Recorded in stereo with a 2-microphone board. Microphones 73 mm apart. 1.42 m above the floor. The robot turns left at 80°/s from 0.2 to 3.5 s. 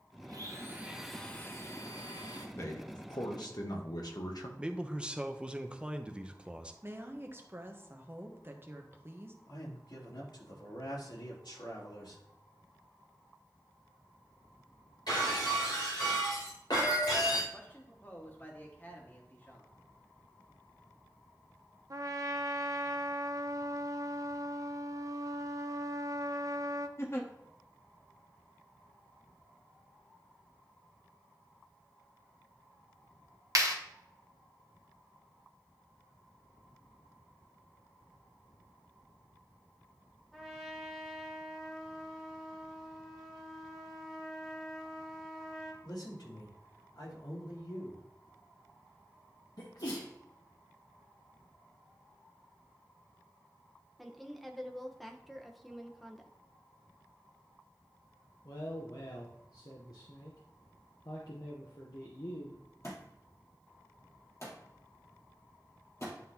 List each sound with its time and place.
0.3 s a blender: 110° right, 1.1 m; by 2.5 s 70° left, 1.1 m
2.6 s a man speaking: 145° left, 1.2 m; by 4.5 s 70° left, 1.2 m
4.6 s a man speaking: 15° right (ahead or behind), 0.6 m
6.8 s a woman speaking: 30° right (ahead or behind), 1.0 m
9.5 s a man speaking: 85° left, 3 m
15.1 s breaking glass: 75° left (ahead or behind), 3 m
17.5 s a man speaking: 25° left (ahead or behind), 1.5 m
21.9 s a trumpet: 50° right (ahead or behind), 0.5 m
27.0 s a giggle: 35° left (ahead or behind), 1.0 m
33.5 s a clap: 55° right (ahead or behind), 1.3 m
40.3 s a trumpet: centre (ahead or behind), 1.4 m
45.8 s a man speaking: 70° left (ahead or behind), 2.5 m
49.6 s a sneeze: 65° left (ahead or behind), 1.0 m
54.0 s a woman speaking: centre (ahead or behind), 0.8 m
58.5 s a man speaking: 65° left (ahead or behind), 0.9 m
62.8 s a thud: 40° left (ahead or behind), 3 m